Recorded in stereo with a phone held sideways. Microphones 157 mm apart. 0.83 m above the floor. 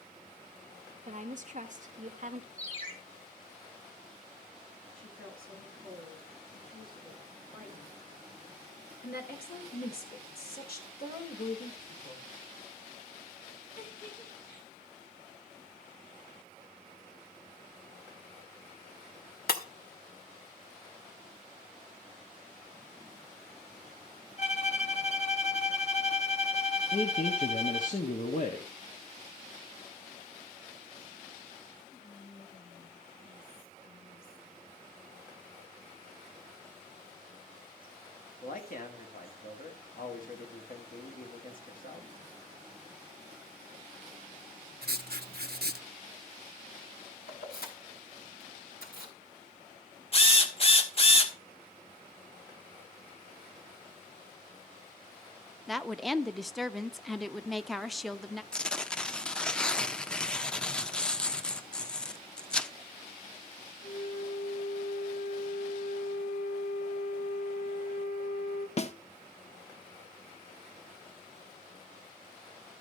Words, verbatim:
But I mistrust. You haven't... She felt something cold. She was frightened. And that excellent misfit, such thoroughly worthy people. Take each of them in a singular way. Well, I can't, replied Clover, always ready to defend things even against herself. That would end the disturbance, and it would make our shield of ne-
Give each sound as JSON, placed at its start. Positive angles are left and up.
{"t": 1.1, "sound": "a woman speaking", "side_deg": -55, "distance_m": 1.0}
{"t": 2.6, "sound": "a ringtone", "side_deg": 40, "distance_m": 3.0}
{"t": 4.9, "sound": "a woman speaking", "side_deg": 70, "distance_m": 6.5}
{"t": 9.0, "sound": "a woman speaking", "side_deg": 75, "distance_m": 3.5}
{"t": 13.8, "sound": "a giggle", "side_deg": 75, "distance_m": 3.0}
{"t": 19.5, "sound": "breaking glass", "side_deg": 75, "distance_m": 1.1}
{"t": 24.4, "sound": "a violin", "side_deg": 45, "distance_m": 1.5}
{"t": 26.9, "sound": "a man speaking", "side_deg": 55, "distance_m": 1.5}
{"t": 31.9, "sound": "whispering", "side_deg": 75, "distance_m": 3.5}
{"t": 38.4, "sound": "a man speaking", "side_deg": 60, "distance_m": 2.5}
{"t": 44.8, "sound": "writing", "side_deg": -85, "distance_m": 0.7}
{"t": 47.3, "sound": "keys jangling", "side_deg": 75, "distance_m": 4.0}
{"t": 50.1, "sound": "a drill", "side_deg": 40, "distance_m": 1.5}
{"t": 55.7, "sound": "a woman speaking", "side_deg": 0, "distance_m": 0.6}
{"t": 58.5, "sound": "tearing paper", "side_deg": 5, "distance_m": 0.5}
{"t": 63.8, "sound": "a flute", "side_deg": 75, "distance_m": 2.0}
{"t": 68.8, "sound": "a snare drum", "side_deg": 45, "distance_m": 0.9}